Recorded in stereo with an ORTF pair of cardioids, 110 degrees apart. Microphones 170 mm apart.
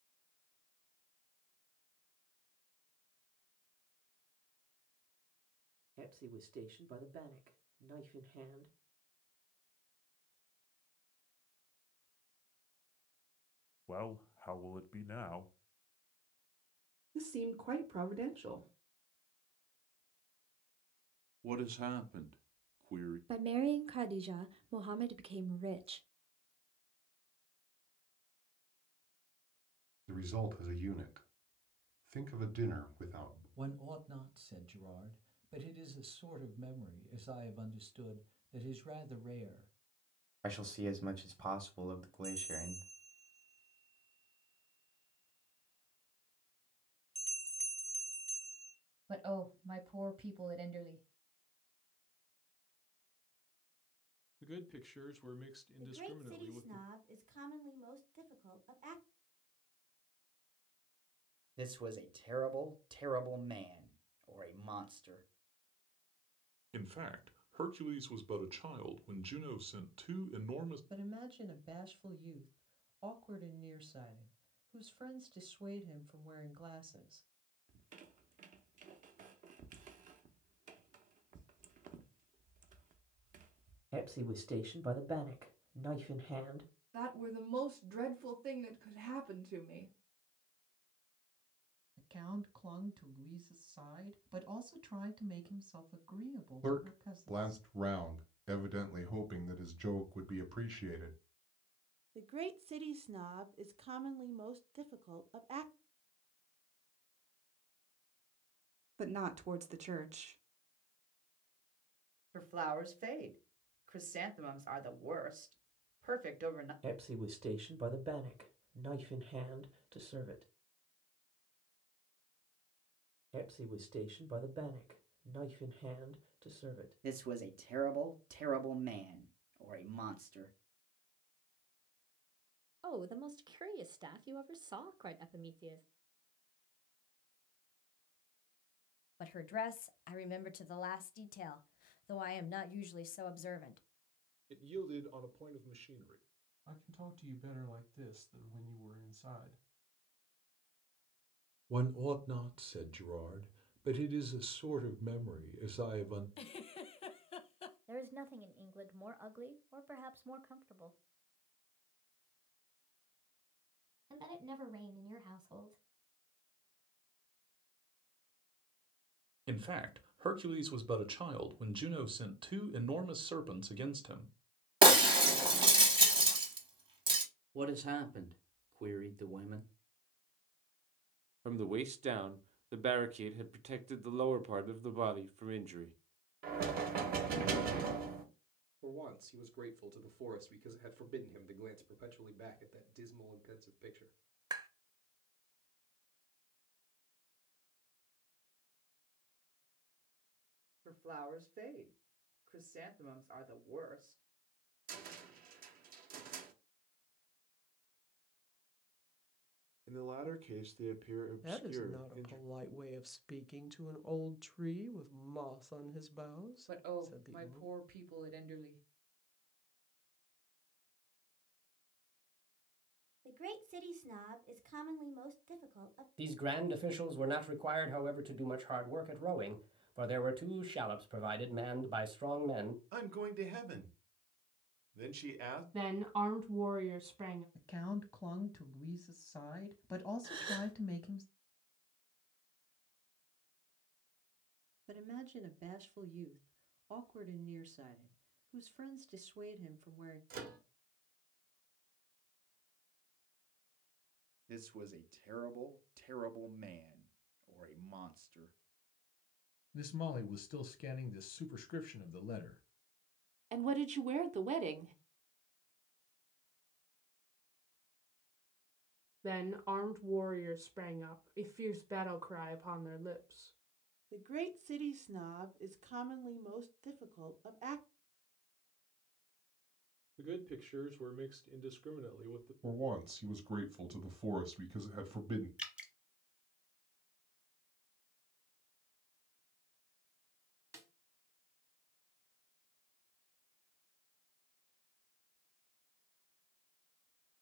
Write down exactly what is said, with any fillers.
Hepsy was stationed by the bannock, knife in hand. Well, how will it be now? This seemed quite providential. What has happened? Queried. By marrying Khadija, Muhammad became rich. The result is a unit. Think of a dinner without... One ought not, said Gerard, but it is a sort of memory, as I have understood, that is rather rare. I shall see as much as possible of the glacier and... But oh, my poor people at Enderley. The good pictures were mixed indiscriminately. The great city with snob the... is commonly most difficult of act. This was a terrible, terrible man, or a monster. In fact, Hercules was but a child when Juno sent two enormous... But imagine a bashful youth, awkward and nearsighted, whose friends dissuade him from wearing glasses. Hepsy was stationed by the bannock, knife in hand. That were the most dreadful thing that could happen to me. The Count clung to Louise's side, but also tried to make himself agreeable Clerk to her cousins. Glanced round, evidently hoping that his joke would be appreciated. The great city snob is commonly most difficult of act. But not towards the church. Her flowers fade. Chrysanthemums are the worst. Perfect overnight. Hepsy was stationed by the bannock, knife in hand, to serve it. Hepsy was stationed by the bannock, knife in hand, to serve it. This was a terrible, terrible man, or a monster. Oh, the most curious staff you ever saw, cried Epimetheus. But her dress I remember to the last detail, though I am not usually so observant. It yielded on a point of machinery. I can talk to you better like this than when you were inside. One ought not, said Gerard, but it is a sort of memory, as I have un... There is nothing in England more ugly, or perhaps more comfortable. And that it never rained in your household. In fact, Hercules was but a child when Juno sent two enormous serpents against him. What has happened? Queried the women. From the waist down, the barricade had protected the lower part of the body from injury. For once, he was grateful to the forest because it had forbidden him to glance perpetually back at that dismal and pensive picture. Her flowers fade. Chrysanthemums are the worst. In the latter case, they appear obscure. That is not a polite way of speaking to an old tree with moss on his boughs. But oh, my old. poor people at Enderley. The great city snob is commonly most difficult of... These grand officials were not required, however, to do much hard work at rowing, for there were two shallops provided, manned by strong men. I'm going to heaven. Then she asked... Then armed warriors sprang. The Count clung to Louise's side, but also tried to make him... But imagine a bashful youth, awkward and nearsighted, whose friends dissuade him from wearing... This was a terrible, terrible man, or a monster. Miss Molly was still scanning the superscription of the letter. And what did you wear at the wedding? Then armed warriors sprang up, a fierce battle cry upon their lips. The great city snob is commonly most difficult of act. The good pictures were mixed indiscriminately with the... For once, he was grateful to the forest because it had forbidden...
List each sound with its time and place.
6.0 s a woman speaking: 60° right, 0.7 m
13.9 s a man speaking: 15° left, 0.5 m
17.1 s a woman speaking: 35° right, 0.7 m
21.4 s a man speaking: 60° right, 0.6 m
23.3 s a woman speaking: 35° right, 0.6 m
30.1 s a man speaking: 65° right, 1.0 m
33.6 s a man speaking: 35° right, 1.0 m
40.4 s a man speaking: 25° right, 0.7 m
42.2 s a bell: 20° right, 0.9 m
49.1 s a woman speaking: 30° right, 1.0 m
54.4 s a man speaking: straight ahead, 0.7 m
55.8 s a woman speaking: 50° right, 1.0 m
61.6 s a man speaking: 30° right, 0.8 m
66.7 s a man speaking: 35° right, 0.7 m
70.9 s a woman speaking: 30° right, 0.9 m
77.7 s a squeak: 55° right, 0.6 m
83.9 s a woman speaking: 20° right, 0.7 m
86.9 s a woman speaking: 65° right, 0.6 m
92.0 s a woman speaking: 30° right, 1.0 m
96.6 s a man speaking: 25° right, 0.9 m
102.2 s a woman speaking: 35° right, 0.6 m
109.0 s a woman speaking: 45° right, 0.6 m
112.3 s a woman speaking: 50° right, 0.9 m
116.8 s a woman speaking: 40° right, 0.9 m
123.3 s a woman speaking: 35° right, 0.8 m
127.0 s a man speaking: 60° right, 0.6 m
132.8 s a woman speaking: 25° right, 0.5 m
139.2 s a woman speaking: 60° left, 0.6 m
144.5 s a man speaking: 40° right, 0.8 m
146.7 s a man speaking: 30° right, 1.0 m
151.7 s a man speaking: 35° right, 0.7 m
156.4 s a giggle: 35° left, 0.5 m
157.9 s a woman speaking: 10° right, 0.6 m
164.1 s a woman speaking: 25° right, 1.1 m
169.5 s a man speaking: 30° right, 0.7 m
174.8 s breaking glass: 30° right, 1.0 m
177.6 s a man speaking: 55° right, 0.8 m
181.4 s a man speaking: 45° right, 0.6 m
186.4 s knocking: 65° right, 0.9 m
188.8 s a man speaking: 70° right, 0.8 m
194.5 s tapping: 25° right, 0.5 m
200.8 s a woman speaking: 55° right, 0.8 m
204.9 s a cupboard door: 60° right, 0.6 m
209.9 s a man speaking: 40° right, 0.7 m
211.4 s a woman speaking: straight ahead, 0.5 m
216.7 s a woman speaking: 65° right, 0.9 m
223.2 s a woman speaking: 50° right, 0.9 m
226.2 s a man speaking: 30° right, 0.9 m
232.9 s a man speaking: 70° right, 0.9 m
235.7 s a woman speaking: 30° right, 1.1 m
237.6 s a woman speaking: 10° left, 0.6 m
240.2 s a gasp: 30° right, 0.8 m
244.9 s a woman speaking: 50° right, 0.6 m
250.3 s a microwave: 60° right, 0.8 m
254.5 s a man speaking: 65° right, 0.6 m
259.7 s a man speaking: 60° left, 0.6 m
263.5 s a woman speaking: 45° right, 0.6 m
269.2 s a woman speaking: 20° right, 0.5 m
274.1 s a woman speaking: 45° right, 0.7 m
280.2 s a man speaking: 45° right, 0.7 m
282.6 s a man speaking: 35° right, 1.0 m
285.6 s dripping: 5° right, 0.6 m
290.7 s a snare drum: 15° right, 0.8 m